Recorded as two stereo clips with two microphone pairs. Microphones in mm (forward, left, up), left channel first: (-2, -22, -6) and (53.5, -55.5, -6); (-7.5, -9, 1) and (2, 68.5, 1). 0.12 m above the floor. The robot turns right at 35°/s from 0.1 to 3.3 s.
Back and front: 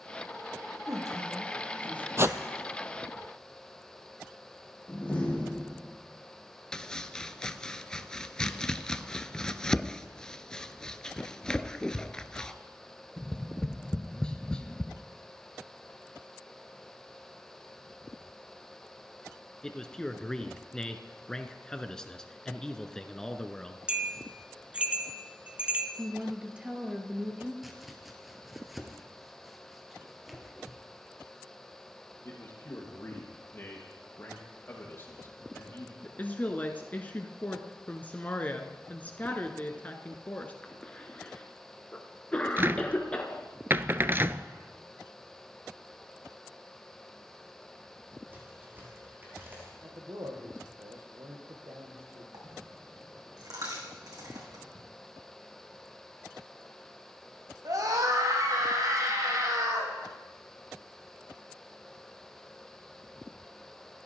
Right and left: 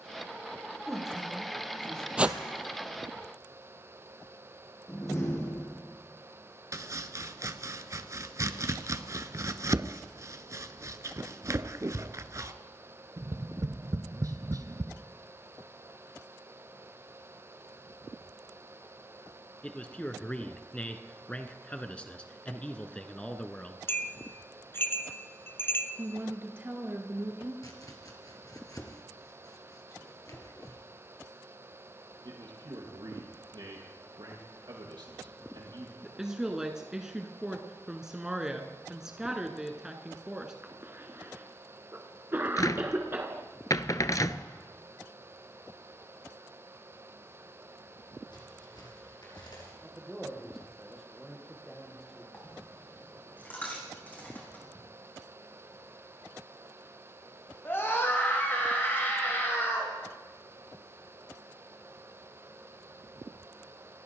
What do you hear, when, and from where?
0.9 s a man speaking: 5° right, 5.5 m; by 2.1 s 35° left, 5.5 m
2.2 s a whoosh: 10° left, 0.9 m; by 2.4 s 20° left, 0.9 m
4.9 s a door slam: 140° right, 4 m
6.7 s chopping: 70° left, 0.7 m
13.2 s tapping: 70° left, 0.7 m
19.6 s a man speaking: 145° right, 1.1 m
23.9 s a bell: 80° right, 1.3 m
26.0 s a woman speaking: 35° left, 1.6 m
27.6 s chopping: 115° right, 2.0 m
32.2 s a man speaking: 100° left, 4 m
36.0 s a woman speaking: 155° left, 1.2 m
40.6 s a cough: 95° left, 1.3 m
42.6 s a cupboard door: 70° right, 0.6 m
48.3 s a crack: 85° right, 6 m
49.8 s a man speaking: 5° right, 3.5 m
52.3 s a dropped coin: 25° right, 4.5 m
57.6 s a scream: 35° right, 5 m